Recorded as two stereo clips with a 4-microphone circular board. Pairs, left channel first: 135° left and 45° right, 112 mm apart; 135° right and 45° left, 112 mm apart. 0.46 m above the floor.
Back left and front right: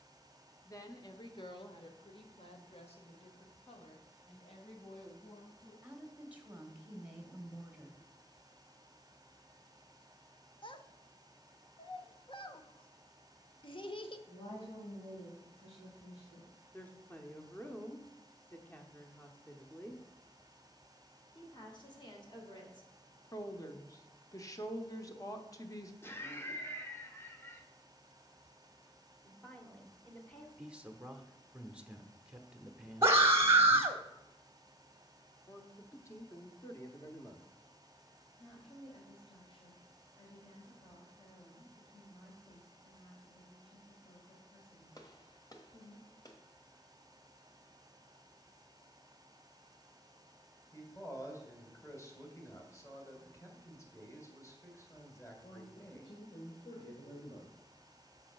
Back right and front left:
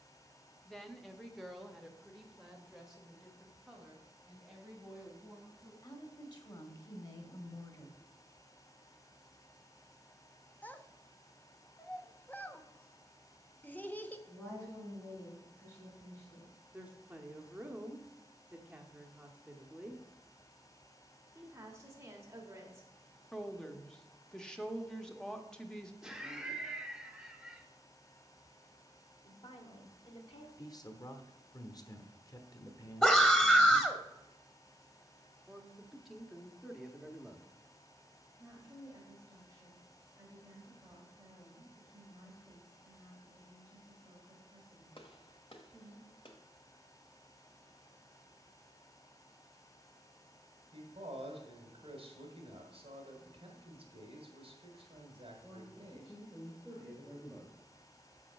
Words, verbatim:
Then every girl had a pretty plaid dress of a different color, and every boy a warm coat out of the trunk he made a mortar. Why do you want to leave? Because you don't finish it. There's plenty of room, said Catherine hospitably. He passed his hands over it. Shoulders. The shoulders ought to be... Finally, in the pan... piece of rock brimstone kept in the pan... on the fifteenth and thirtieth of every month. Not from the other structure. I began to draw a parallel between my case and that of the ancient historical precedent. He paused, and Chris, looking up, saw that the captain's gaze was fixed on exactly the fifteenth and thirtieth of every month.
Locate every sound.
0.7 s a woman speaking: 145° left, 0.9 m; by 5.7 s 125° left, 3 m
5.8 s a woman speaking: 115° right, 1.7 m
10.6 s a child speaking: 155° left, 0.7 m
14.3 s a woman speaking: 160° left, 5 m
16.7 s a woman speaking: 95° left, 0.9 m
21.4 s a woman speaking: 105° left, 1.6 m
23.3 s a woman speaking: 145° left, 0.9 m
26.0 s laughter: 120° left, 0.9 m
29.2 s a woman speaking: 145° right, 1.5 m
30.6 s a man speaking: 115° right, 1.0 m
33.0 s a scream: 65° right, 0.9 m
35.5 s a man speaking: 135° left, 1.0 m
38.4 s a woman speaking: 105° left, 2.5 m
45.0 s a gunshot: 170° right, 1.2 m
50.7 s a man speaking: 75° left, 2.5 m
55.4 s a man speaking: 130° left, 2 m